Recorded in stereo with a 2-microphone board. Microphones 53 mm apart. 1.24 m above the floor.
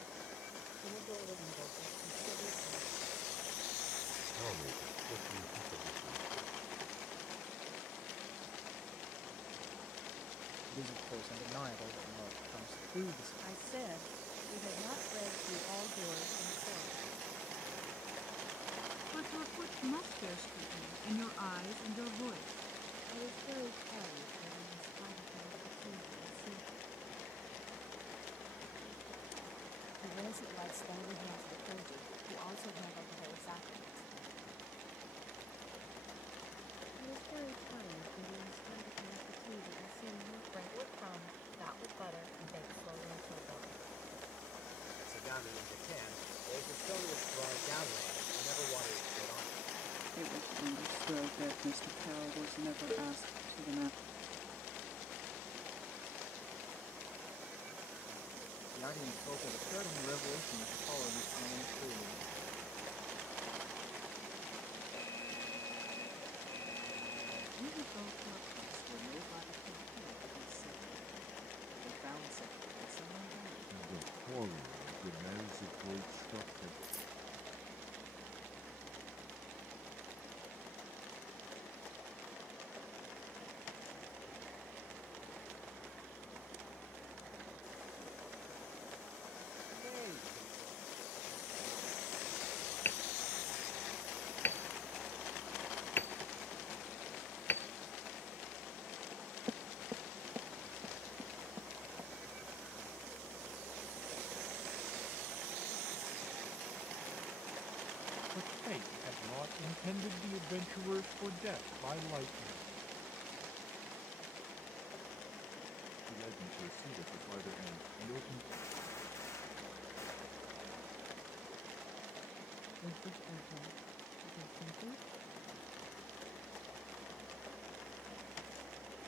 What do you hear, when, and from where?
0.8 s a woman speaking: 65° left (ahead or behind)
4.4 s a man speaking: 10° left (ahead or behind)
10.7 s a man speaking: 10° left (ahead or behind)
13.4 s a woman speaking: 30° right (ahead or behind)
19.1 s a woman speaking: 15° left (ahead or behind)
23.1 s a woman speaking: 50° right (ahead or behind)
30.0 s a woman speaking: 75° left (ahead or behind)
37.0 s a woman speaking: 75° left (ahead or behind)
40.5 s a woman speaking: 25° right (ahead or behind)
45.0 s a man speaking: 65° left (ahead or behind)
50.2 s a woman speaking: 65° right (ahead or behind)
52.9 s a cowbell: 5° right (ahead or behind)
58.8 s a man speaking: 70° left (ahead or behind)
64.9 s an alarm: 65° left (ahead or behind)
67.6 s a woman speaking: 55° right (ahead or behind)
73.7 s a man speaking: 75° right (ahead or behind)
76.8 s scissors: 5° right (ahead or behind)
89.7 s a man speaking: 65° right (ahead or behind)
92.8 s hammering: 40° left (ahead or behind)
99.1 s knocking: 65° right (ahead or behind)
108.3 s a man speaking: 30° right (ahead or behind)
116.1 s a man speaking: 45° left (ahead or behind)
118.5 s a gunshot: 60° left (ahead or behind)
122.8 s a woman speaking: 45° left (ahead or behind)